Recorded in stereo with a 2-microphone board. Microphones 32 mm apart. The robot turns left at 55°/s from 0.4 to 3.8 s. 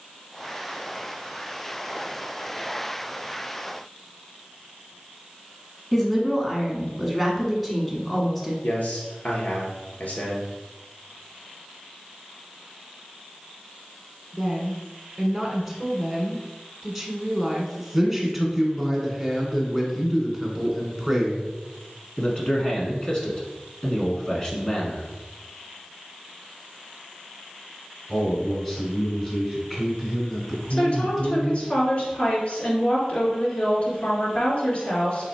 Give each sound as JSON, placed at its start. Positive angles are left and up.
{"t": 5.9, "sound": "a woman speaking", "side_deg": 5, "distance_m": 1.1}
{"t": 8.6, "sound": "a man speaking", "side_deg": 65, "distance_m": 2.0}
{"t": 14.3, "sound": "a woman speaking", "side_deg": -5, "distance_m": 1.2}
{"t": 17.9, "sound": "a man speaking", "side_deg": -5, "distance_m": 1.2}
{"t": 22.2, "sound": "a man speaking", "side_deg": 20, "distance_m": 1.3}
{"t": 28.1, "sound": "a man speaking", "side_deg": 10, "distance_m": 1.7}
{"t": 30.7, "sound": "a woman speaking", "side_deg": 45, "distance_m": 1.7}